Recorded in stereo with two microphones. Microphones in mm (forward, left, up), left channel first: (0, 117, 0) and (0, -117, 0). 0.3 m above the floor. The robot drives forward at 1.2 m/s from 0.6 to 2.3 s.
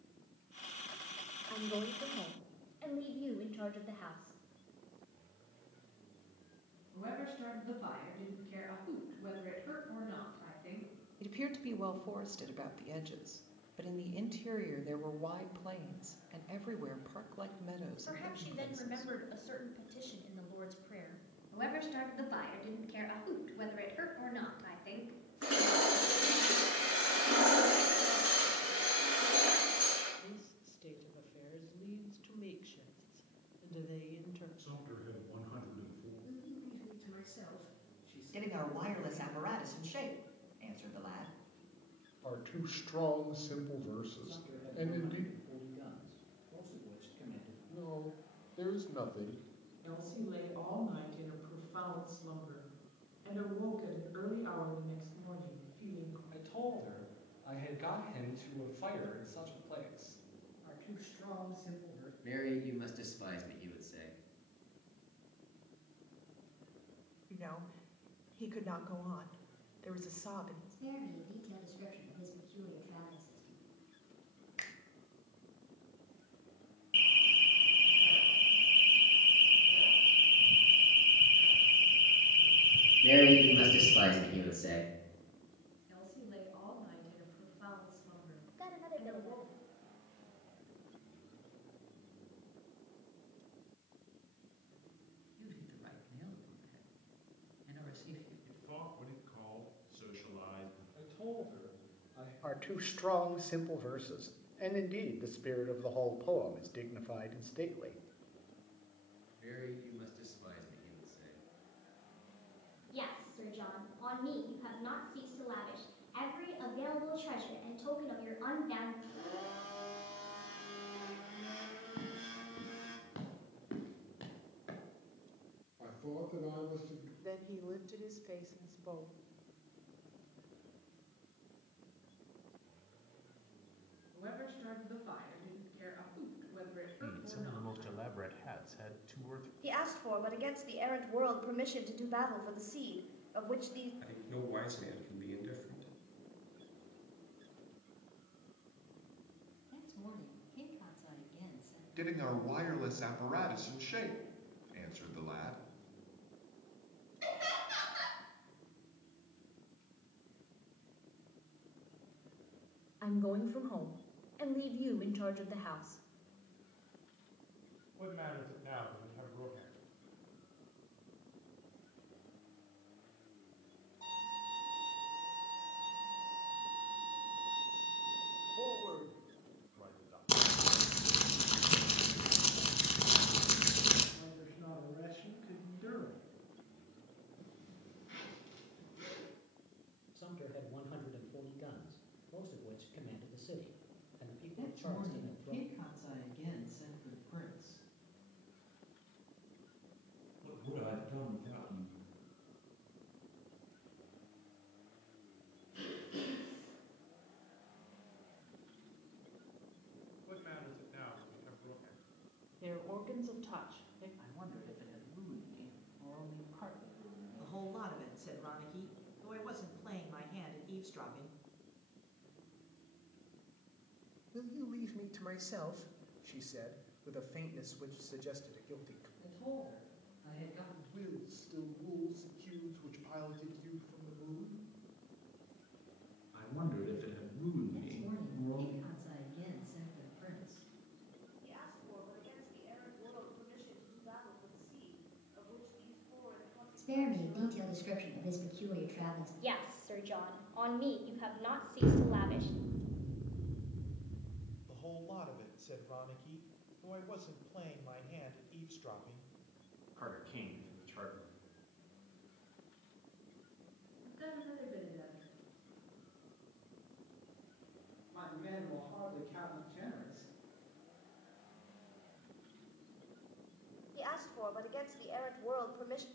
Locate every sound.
1.5 s a woman speaking: 10° left (ahead or behind), 0.9 m; by 4.4 s 5° left (ahead or behind), 1.1 m
6.9 s a woman speaking: 55° right (ahead or behind), 3 m
11.2 s a woman speaking: 25° right (ahead or behind), 0.9 m
18.1 s a woman speaking: 45° left (ahead or behind), 1.5 m
21.5 s a woman speaking: 50° left (ahead or behind), 2 m
25.4 s hammering: 75° right (ahead or behind), 4.5 m
30.2 s a woman speaking: 30° left (ahead or behind), 1.0 m
34.6 s a man speaking: 70° right (ahead or behind), 3.5 m
36.2 s a man speaking: 25° left (ahead or behind), 4 m
38.3 s a man speaking: 35° right (ahead or behind), 2.5 m
42.2 s a man speaking: 25° left (ahead or behind), 1.2 m
44.2 s a man speaking: 30° right (ahead or behind), 5 m
47.7 s a man speaking: 20° left (ahead or behind), 1.0 m
49.8 s a woman speaking: 65° right (ahead or behind), 3 m
56.3 s a man speaking: 45° left (ahead or behind), 1.8 m
60.6 s a man speaking: 70° left (ahead or behind), 5 m
62.2 s a man speaking: 45° left (ahead or behind), 2 m
67.3 s a woman speaking: 5° left (ahead or behind), 1.3 m
70.7 s a woman speaking: 60° right (ahead or behind), 3.5 m
74.6 s a finger snap: 30° left (ahead or behind), 0.8 m
76.9 s an alarm: 55° left (ahead or behind), 1.3 m
83.0 s a man speaking: 40° left (ahead or behind), 5 m
85.9 s a woman speaking: 75° left (ahead or behind), 3 m
88.5 s a woman speaking: 15° right (ahead or behind), 1.0 m
95.4 s a man speaking: 55° right (ahead or behind), 2 m
98.5 s a man speaking: 60° right (ahead or behind), 2 m
101.0 s a man speaking: 20° right (ahead or behind), 4 m
102.4 s a man speaking: 5° left (ahead or behind), 0.9 m
109.4 s a man speaking: 60° right (ahead or behind), 2.5 m
112.9 s a woman speaking: 20° left (ahead or behind), 4 m
119.0 s a blender: 55° left (ahead or behind), 4.5 m
122.0 s footsteps: 85° left, 2 m; by 124.8 s 55° left (ahead or behind), 5 m
125.8 s a man speaking: 40° right (ahead or behind), 5 m
127.2 s a woman speaking: 15° right (ahead or behind), 0.9 m
134.1 s a woman speaking: 50° right (ahead or behind), 3.5 m
137.0 s a man speaking: centre (ahead or behind), 1.1 m
139.6 s a woman speaking: 40° right (ahead or behind), 1.4 m
144.0 s a man speaking: 55° left (ahead or behind), 2.0 m
149.7 s a woman speaking: 25° left (ahead or behind), 2.5 m
152.0 s a man speaking: 50° right (ahead or behind), 1.7 m
157.2 s laughter: 75° right (ahead or behind), 4.5 m
163.0 s a woman speaking: 10° left (ahead or behind), 1.1 m
168.0 s a man speaking: 40° right (ahead or behind), 1.5 m
174.0 s a violin: 35° left (ahead or behind), 5.5 m
178.6 s a man speaking: 25° right (ahead or behind), 1.0 m
180.3 s crumpling: 30° left (ahead or behind), 0.9 m
184.2 s a man speaking: 55° left (ahead or behind), 2.5 m
187.4 s a zipper: 55° left (ahead or behind), 3 m
190.2 s a man speaking: 30° left (ahead or behind), 1.1 m
194.6 s a woman speaking: 30° left (ahead or behind), 1.8 m
200.4 s a man speaking: 80° right, 6 m
205.7 s throat clearing: 75° left (ahead or behind), 5 m
210.3 s a man speaking: 50° left (ahead or behind), 1.8 m
212.6 s a woman speaking: 30° right (ahead or behind), 1.1 m
214.2 s a man speaking: 10° right (ahead or behind), 2.5 m
217.4 s a man speaking: centre (ahead or behind), 3.5 m
224.3 s a man speaking: 15° right (ahead or behind), 1.2 m
229.2 s a man speaking: 35° left (ahead or behind), 4 m
230.7 s a man speaking: 45° right (ahead or behind), 1.9 m
236.3 s a man speaking: 60° left (ahead or behind), 2.5 m
237.7 s a woman speaking: 60° right (ahead or behind), 3.5 m
241.4 s a woman speaking: 25° right (ahead or behind), 5 m
246.8 s a woman speaking: 45° right (ahead or behind), 3 m
249.4 s a woman speaking: 35° right (ahead or behind), 1.2 m
251.8 s an explosion: 70° right (ahead or behind), 0.9 m
254.7 s a man speaking: 30° left (ahead or behind), 1.2 m
260.0 s a man speaking: 25° right (ahead or behind), 3 m
264.1 s a woman speaking: 70° right (ahead or behind), 3.5 m
268.1 s a man speaking: 45° left (ahead or behind), 6 m
273.9 s a woman speaking: 15° left (ahead or behind), 1.1 m